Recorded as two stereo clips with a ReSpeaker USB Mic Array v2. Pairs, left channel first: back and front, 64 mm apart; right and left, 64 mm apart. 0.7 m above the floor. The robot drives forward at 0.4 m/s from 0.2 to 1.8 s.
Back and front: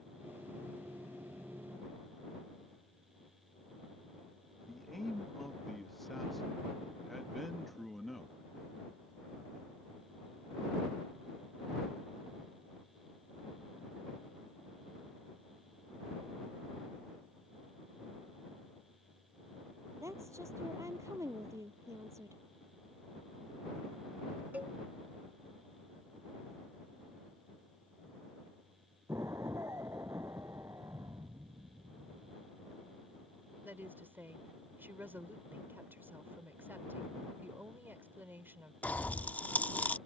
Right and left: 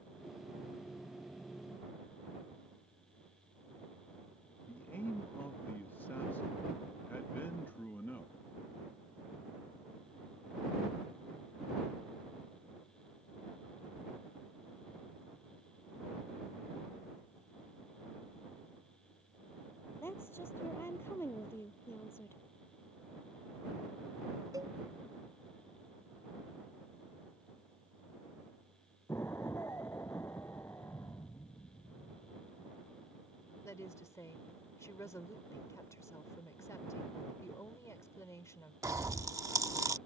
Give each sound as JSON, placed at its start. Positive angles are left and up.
{"t": 4.7, "sound": "a man speaking", "azimuth_deg": -95}
{"t": 20.0, "sound": "a woman speaking", "azimuth_deg": -40}
{"t": 24.5, "sound": "a cowbell", "azimuth_deg": 65}
{"t": 29.1, "sound": "an explosion", "azimuth_deg": -40}
{"t": 33.6, "sound": "a woman speaking", "azimuth_deg": -55}
{"t": 38.8, "sound": "a pop", "azimuth_deg": 115}